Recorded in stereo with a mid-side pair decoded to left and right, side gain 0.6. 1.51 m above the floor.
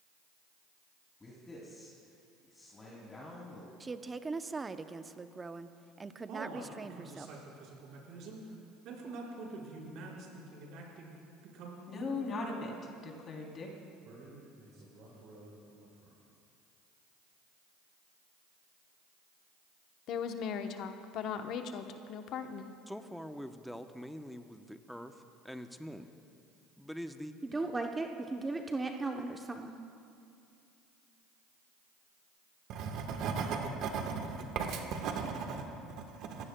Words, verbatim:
With this, he slammed down the... She had taken a side against Luke Rowan and could not restrain herself. Psychophysical mechanism, and from that point of view, Matt's thinking and acting have become... No, not a bit, declared Dick. Murder is a rough road to hoe for. There was merry talk, but Aunt Rachel took no part in it. So far we've dealt mainly with the Earth and its moon. But is the... You don't like it? We can give it to Aunt Helen or someone.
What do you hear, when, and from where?
1.2 s a man speaking: 20° left, 3 m
3.8 s a woman speaking: 20° right, 0.7 m
6.3 s a man speaking: 65° right, 5 m
11.9 s a woman speaking: 40° left, 3 m
14.0 s a man speaking: 60° right, 4 m
20.1 s a woman speaking: 60° left, 0.9 m
22.9 s a man speaking: 5° left, 0.8 m
27.4 s a woman speaking: 15° right, 0.8 m
32.7 s writing: 60° right, 1.4 m